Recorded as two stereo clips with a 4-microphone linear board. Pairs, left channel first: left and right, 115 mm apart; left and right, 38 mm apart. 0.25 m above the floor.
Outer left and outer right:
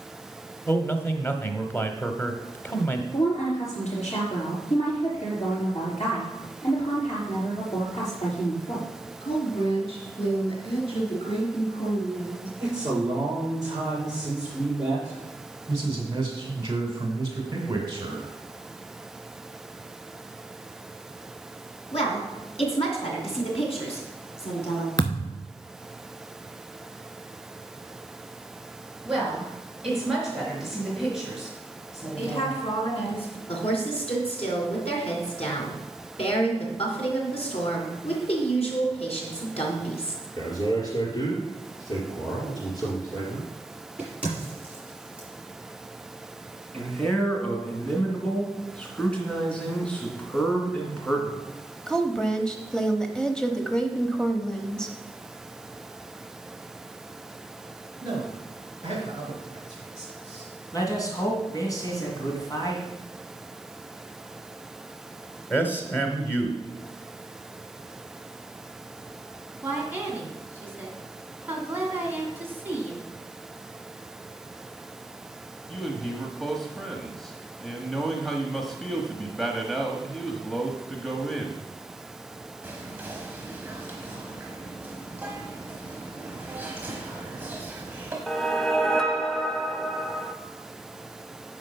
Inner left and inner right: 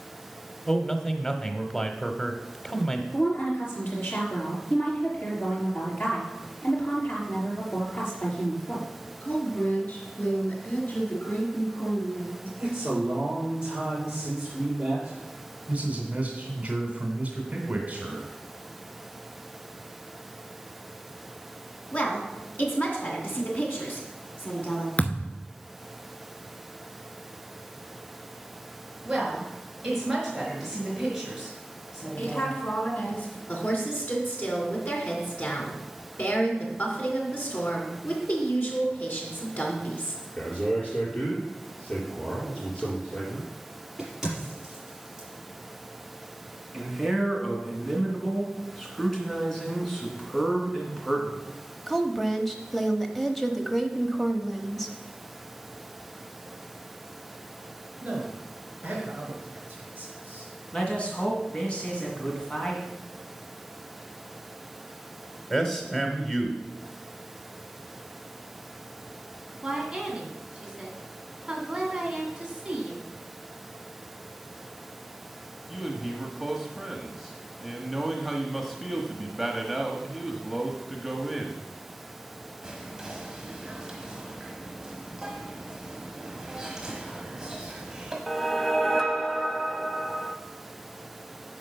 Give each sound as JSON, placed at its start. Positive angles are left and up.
{"t": 0.7, "sound": "a man speaking", "side_deg": 20, "distance_m": 1.0}
{"t": 3.1, "sound": "a woman speaking", "side_deg": 70, "distance_m": 5.0}
{"t": 9.2, "sound": "a woman speaking", "side_deg": 55, "distance_m": 3.5}
{"t": 12.6, "sound": "a man speaking", "side_deg": -30, "distance_m": 5.5}
{"t": 15.7, "sound": "a man speaking", "side_deg": -30, "distance_m": 1.9}
{"t": 21.9, "sound": "a woman speaking", "side_deg": 60, "distance_m": 3.0}
{"t": 25.0, "sound": "a thud", "side_deg": 40, "distance_m": 1.9}
{"t": 29.1, "sound": "a woman speaking", "side_deg": -5, "distance_m": 4.5}
{"t": 32.2, "sound": "a woman speaking", "side_deg": 60, "distance_m": 3.5}
{"t": 33.5, "sound": "a woman speaking", "side_deg": 60, "distance_m": 3.0}
{"t": 40.4, "sound": "a man speaking", "side_deg": 35, "distance_m": 3.5}
{"t": 44.0, "sound": "a crack", "side_deg": -15, "distance_m": 5.0}
{"t": 46.7, "sound": "a man speaking", "side_deg": 10, "distance_m": 2.5}
{"t": 51.9, "sound": "a woman speaking", "side_deg": 5, "distance_m": 0.9}
{"t": 58.0, "sound": "a man speaking", "side_deg": -45, "distance_m": 4.5}
{"t": 60.7, "sound": "a man speaking", "side_deg": 30, "distance_m": 2.5}
{"t": 65.5, "sound": "a man speaking", "side_deg": 20, "distance_m": 1.6}
{"t": 69.6, "sound": "a woman speaking", "side_deg": -20, "distance_m": 2.0}
{"t": 75.7, "sound": "a man speaking", "side_deg": 0, "distance_m": 1.0}
{"t": 82.6, "sound": "whispering", "side_deg": -15, "distance_m": 1.1}
{"t": 88.3, "sound": "a whoosh", "side_deg": 5, "distance_m": 0.7}